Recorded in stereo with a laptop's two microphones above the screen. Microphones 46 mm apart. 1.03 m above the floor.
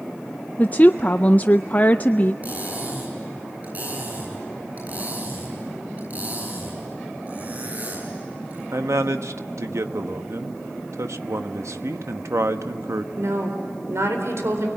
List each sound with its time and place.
0.6 s a woman speaking: 35° left (ahead or behind), 0.5 m
2.4 s cutlery clinking: 35° right (ahead or behind), 9.5 m
8.7 s a man speaking: 85° right, 1.0 m
13.2 s a woman speaking: 70° right (ahead or behind), 4.5 m